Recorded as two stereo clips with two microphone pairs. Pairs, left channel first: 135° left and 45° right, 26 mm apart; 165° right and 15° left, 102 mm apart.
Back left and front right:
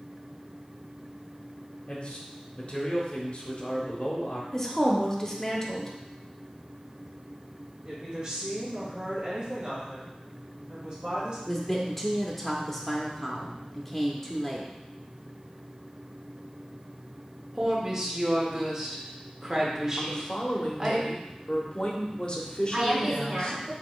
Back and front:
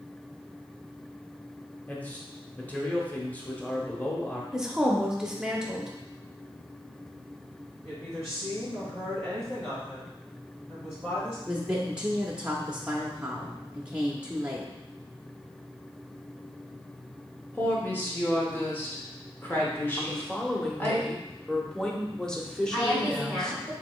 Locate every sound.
1.9 s a man speaking: 130° left, 1.1 m
4.5 s a woman speaking: 100° left, 0.8 m
7.8 s a woman speaking: 100° right, 2 m
11.5 s a woman speaking: 80° left, 0.6 m
17.5 s a woman speaking: 100° right, 1.4 m
20.0 s a woman speaking: 120° left, 0.8 m
22.7 s a woman speaking: 110° right, 2.0 m